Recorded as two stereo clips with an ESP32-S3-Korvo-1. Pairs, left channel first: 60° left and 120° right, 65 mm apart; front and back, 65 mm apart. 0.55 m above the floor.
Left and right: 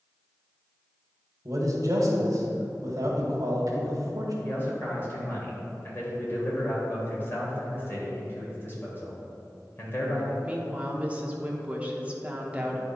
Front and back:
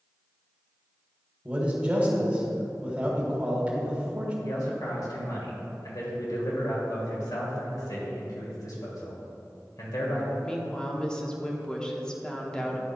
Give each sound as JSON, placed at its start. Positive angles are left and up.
{"t": 1.4, "sound": "a man speaking", "azimuth_deg": -115, "distance_m": 1.6}
{"t": 4.4, "sound": "a man speaking", "azimuth_deg": 10, "distance_m": 2.0}
{"t": 10.4, "sound": "a woman speaking", "azimuth_deg": -70, "distance_m": 0.9}